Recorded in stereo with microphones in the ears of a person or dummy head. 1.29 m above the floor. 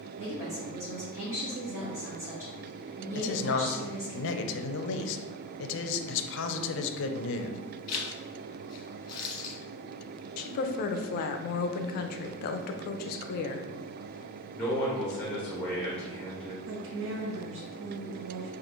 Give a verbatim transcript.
Lady Russell was most anxious and zealous on the subject. It is not negative in the least. It is as positive as good news. She preferred a flat, more open country that left approaches clear. No one will send us away empty-handed. Like mariners.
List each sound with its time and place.
0.2 s a woman speaking: 10° right (ahead or behind), 1.3 m
3.1 s a man speaking: 60° left (ahead or behind), 0.6 m
7.9 s a zipper: 25° left (ahead or behind), 1.0 m
10.4 s a woman speaking: 55° left (ahead or behind), 0.5 m
14.5 s a man speaking: 10° left (ahead or behind), 1.3 m
16.7 s a woman speaking: 60° right (ahead or behind), 0.8 m